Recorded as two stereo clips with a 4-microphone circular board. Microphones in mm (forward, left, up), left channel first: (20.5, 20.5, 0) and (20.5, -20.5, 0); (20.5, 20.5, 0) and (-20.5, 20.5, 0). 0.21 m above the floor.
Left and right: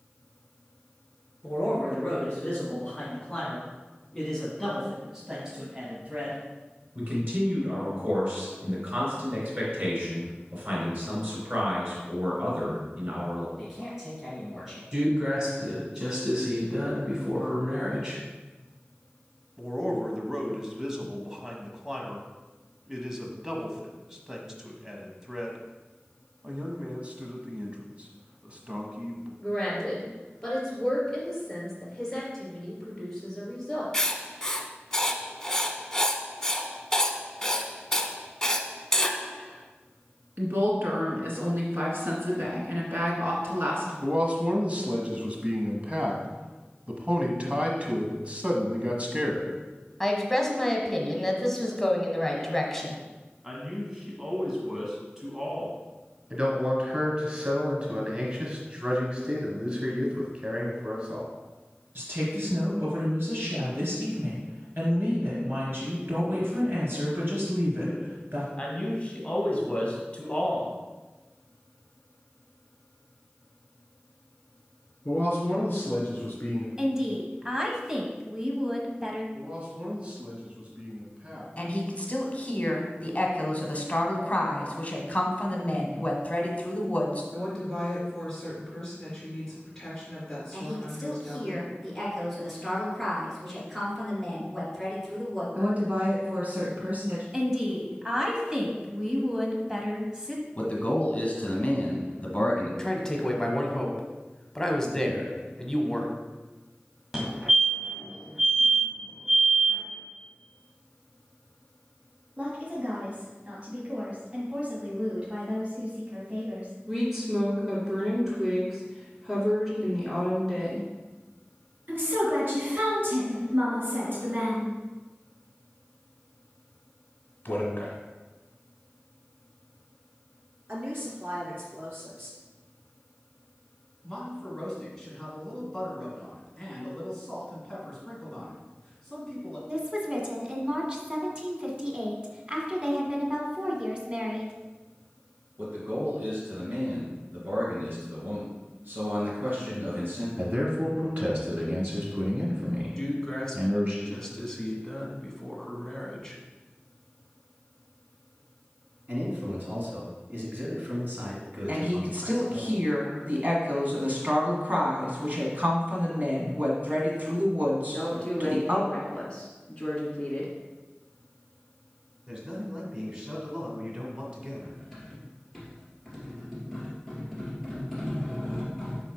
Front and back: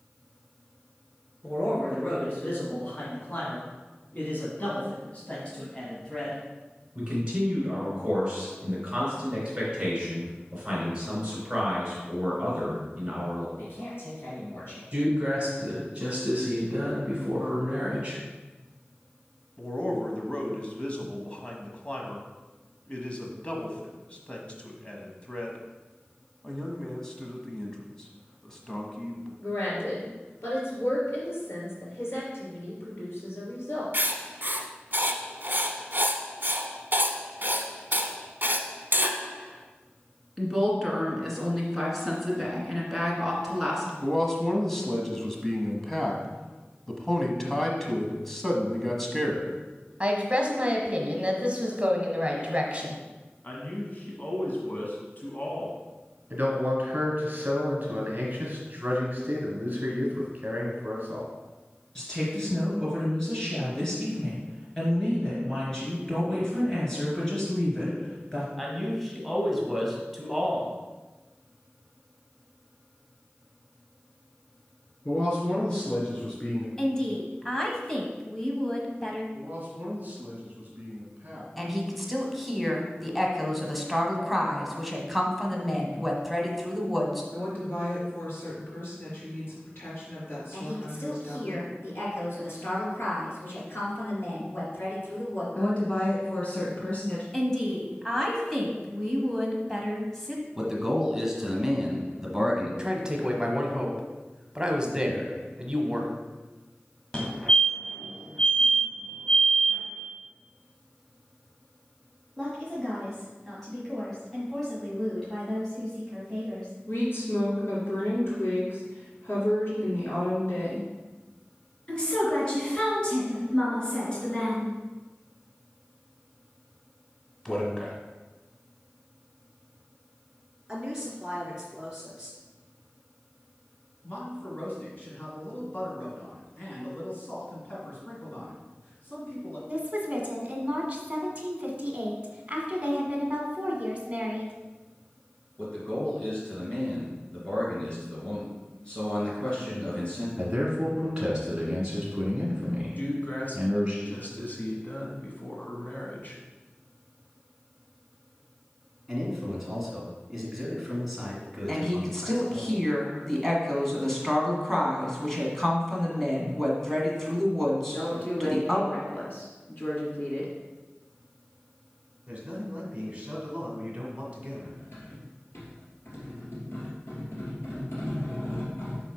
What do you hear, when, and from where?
1.4 s a man speaking: 40° left, 3.5 m; by 6.4 s 80° right, 1.6 m
7.0 s a man speaking: 120° right, 3 m
13.6 s a man speaking: straight ahead, 3 m
14.9 s a man speaking: 135° right, 1.8 m
19.6 s a man speaking: 30° right, 1.1 m
26.4 s a man speaking: 70° right, 1.2 m
29.4 s a woman speaking: 15° left, 3.5 m
33.9 s writing: 165° left, 0.7 m
40.4 s a woman speaking: 90° right, 2.0 m
44.0 s a man speaking: 80° right, 1.2 m
50.0 s a woman speaking: 165° left, 1.1 m
53.4 s a man speaking: 15° right, 1.5 m
56.3 s a man speaking: 145° right, 2 m
62.0 s a woman speaking: 75° right, 3 m
68.6 s a man speaking: 90° left, 1.5 m
75.0 s a man speaking: 65° left, 3.5 m
76.8 s a woman speaking: 45° right, 1.0 m
79.3 s a man speaking: 135° right, 3 m
81.6 s a woman speaking: 90° left, 1.2 m
87.3 s a woman speaking: 20° left, 3.5 m
90.5 s a woman speaking: 5° left, 3 m
95.5 s a woman speaking: 50° right, 1.7 m
97.3 s a woman speaking: 65° right, 1.2 m
100.6 s a man speaking: 110° left, 1.4 m
102.8 s a man speaking: 150° left, 1.0 m
107.1 s a fire alarm: 15° right, 2.0 m
112.4 s a woman speaking: 80° right, 1.8 m
116.9 s a woman speaking: straight ahead, 2.5 m
121.9 s a woman speaking: 65° right, 3 m
127.5 s a man speaking: 65° left, 2 m
130.7 s a woman speaking: 105° right, 3 m
134.0 s a man speaking: 15° left, 2.5 m
139.7 s a woman speaking: 135° right, 1.5 m
145.6 s a man speaking: 60° right, 2.5 m
150.4 s a man speaking: 115° right, 1.7 m
153.0 s a man speaking: 15° left, 1.4 m
159.1 s a man speaking: 95° right, 2 m
161.7 s a woman speaking: 80° right, 1.8 m
167.9 s a woman speaking: 30° left, 2.5 m
172.3 s a man speaking: 130° right, 2 m
174.5 s cutlery clinking: 5° left, 2.5 m